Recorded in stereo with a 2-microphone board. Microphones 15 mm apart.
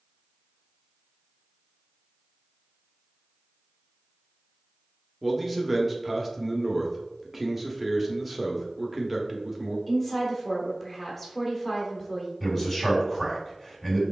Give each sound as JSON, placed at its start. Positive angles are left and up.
{"t": 5.2, "sound": "a man speaking", "side_deg": -10, "distance_m": 0.9}
{"t": 9.9, "sound": "a woman speaking", "side_deg": -10, "distance_m": 1.1}
{"t": 12.4, "sound": "a man speaking", "side_deg": -15, "distance_m": 2.0}